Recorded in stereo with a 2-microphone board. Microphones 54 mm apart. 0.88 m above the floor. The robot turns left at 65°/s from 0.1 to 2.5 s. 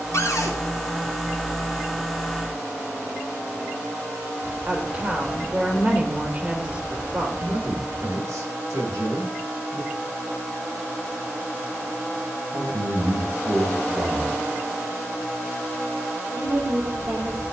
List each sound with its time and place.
0.1 s a cupboard door: 65° left (ahead or behind), 3 m; by 0.5 s 70° left (ahead or behind), 3 m
4.7 s a woman speaking: 30° right (ahead or behind), 2.5 m
7.4 s a man speaking: 75° right (ahead or behind), 10 m
12.5 s a man speaking: 65° right (ahead or behind), 3.5 m
16.4 s a woman speaking: 70° right (ahead or behind), 2.5 m